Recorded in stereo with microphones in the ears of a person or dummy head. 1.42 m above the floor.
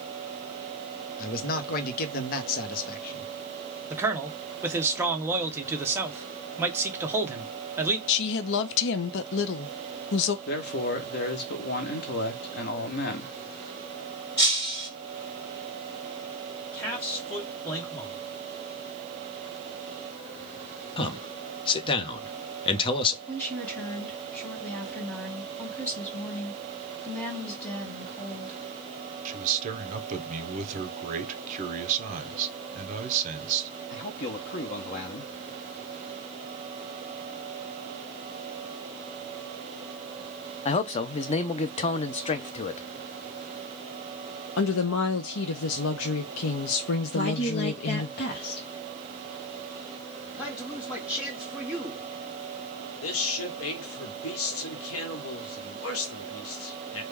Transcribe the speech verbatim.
I was not going to give them that satisfaction. The Colonel, with his strong loyalty to the South, might seek to hold him, at least. She had loved him but little. Therefore, there is but one intellect in all men. Calf's foot blank moment. Come, sit down, and tell us. When she returned, shortly after nine, on Christmas morning, the man was dead and cold. She was staring up at me with her great, curious eyes, and I sensed. I hope you'll approve, Uncle Adam. I hope so. His name will give tone and strength to it. Under the mild heat of this luxury of kings springs the Why luxury of... Why do you like that best? Time to lose my chance for you. This ship ain't for beasts and cannibals and worse than beasts.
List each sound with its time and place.
1.2 s a man speaking: 50° left (ahead or behind), 0.7 m
3.9 s a man speaking: 10° right (ahead or behind), 0.8 m
8.1 s a woman speaking: 65° left (ahead or behind), 0.5 m
10.5 s a man speaking: 55° left (ahead or behind), 0.8 m
14.4 s breaking glass: 15° left (ahead or behind), 2 m
16.7 s a man speaking: 10° left (ahead or behind), 1.3 m
21.0 s a man speaking: 25° left (ahead or behind), 0.7 m
23.3 s a woman speaking: 10° left (ahead or behind), 2 m
29.2 s a man speaking: 40° right (ahead or behind), 0.7 m
33.9 s a man speaking: 50° left (ahead or behind), 0.6 m
40.6 s a man speaking: 35° left (ahead or behind), 0.5 m
44.6 s a woman speaking: 85° left, 0.5 m
47.1 s a woman speaking: 55° left (ahead or behind), 0.7 m
50.3 s a man speaking: centre (ahead or behind), 1.3 m
53.0 s a man speaking: 75° left (ahead or behind), 1.2 m